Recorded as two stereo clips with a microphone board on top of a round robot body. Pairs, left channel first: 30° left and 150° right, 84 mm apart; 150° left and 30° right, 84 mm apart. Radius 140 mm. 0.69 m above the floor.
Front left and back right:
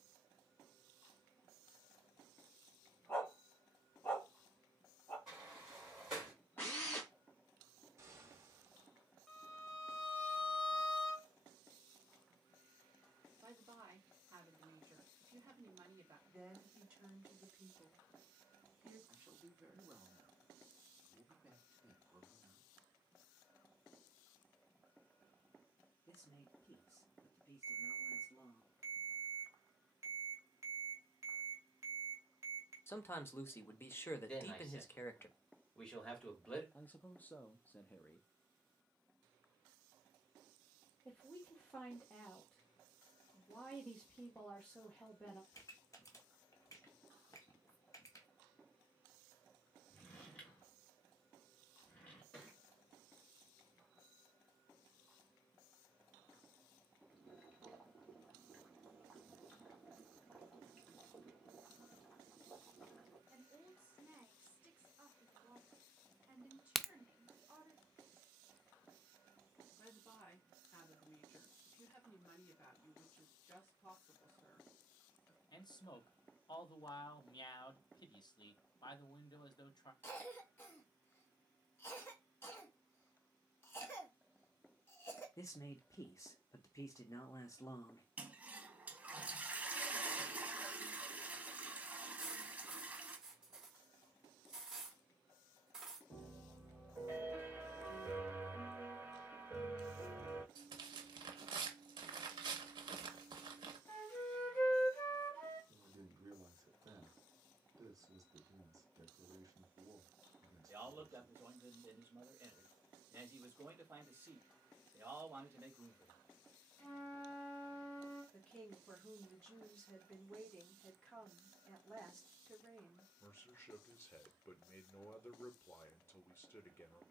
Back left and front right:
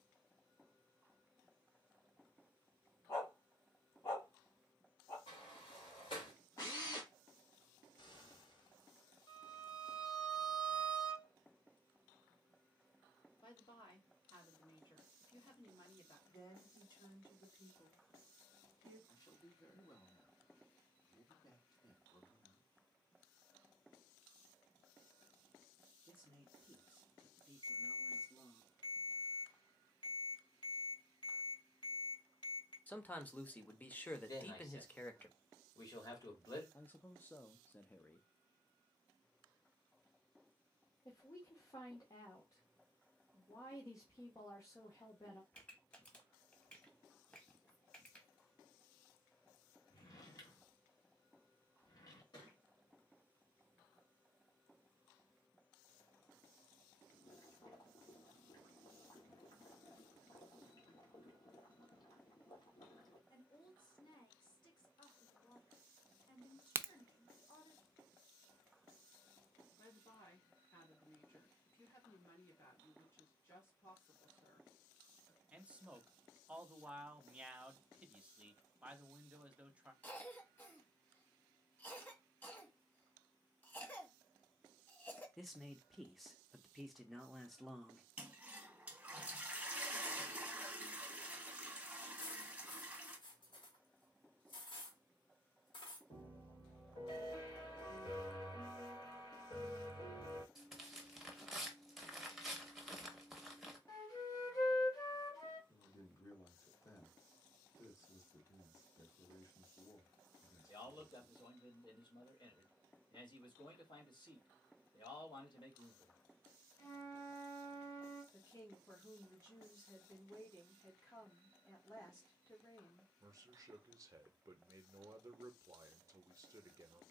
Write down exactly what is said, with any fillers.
By the by, added the Major, if you have any money about it. Then he turned to the people. Here, I shall do very well now. We'll be back then, will we not? This made peace, but the peace would not last long. Sometimes Lucy would be sure that then, deep I in said, his character... We shall have to oblit... I suppose so, said Harry. If we can find out why these people are so hell-bent on... An old snag sticks up in the water, and in turn the other... By the by, added the Major, if you have any money about you, which is just possible, sir. And Smoke, all the while, meowed piteously by the window as though trying... This made peace, but the peace did not last long. They all looked up as Oingo and his mother entered, and as he was going to find a seat, they all wanted to make room for him. The king for whom the Jews had been waiting had come, at last, to reign. Mercer shook his head, but made no other reply until we stood again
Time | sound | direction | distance
3.1 | a dog barking | 100° left | 1.8 m
5.3 | a sliding door | 125° left | 2.5 m
6.6 | a drill | 100° left | 2 m
8.0 | an explosion | 155° left | 1.4 m
9.3 | a violin | 110° left | 0.7 m
13.4 | a woman speaking | 160° left | 1.5 m
16.3 | a woman speaking | 135° left | 2 m
19.1 | a man speaking | 140° left | 1.7 m
26.1 | a man speaking | 85° left | 1.6 m
27.6 | a ringtone | 160° left | 1.1 m
32.9 | a man speaking | 85° left | 0.9 m
34.3 | a man speaking | 110° left | 1.7 m
36.7 | a man speaking | 90° left | 0.6 m
41.0 | a woman speaking | 105° left | 1.2 m
45.5 | a pop | 75° left | 1.1 m
49.9 | a drawer | 105° left | 0.9 m
52.3 | a thud | 110° left | 2.5 m
57.1 | boiling | 120° left | 1.8 m
63.3 | a woman speaking | 140° left | 1.9 m
66.8 | a crack | 60° right | 0.5 m
69.8 | a woman speaking | 95° left | 2 m
75.5 | a man speaking | 45° left | 0.8 m
80.0 | a cough | 85° left | 1.5 m
85.4 | a man speaking | 60° left | 0.7 m
88.2 | a toilet flushing | 95° right | 1.0 m
92.2 | cutlery clinking | 130° left | 1.7 m
96.1 | a piano | 145° left | 1.8 m
100.5 | tearing paper | 120° right | 0.6 m
103.9 | a flute | 100° left | 1.4 m
105.7 | a man speaking | 175° right | 1.6 m
110.7 | a man speaking | 150° left | 1.8 m
116.8 | a flute | 95° left | 1.9 m
118.3 | a woman speaking | 105° left | 2.5 m
123.2 | a man speaking | 10° right | 0.8 m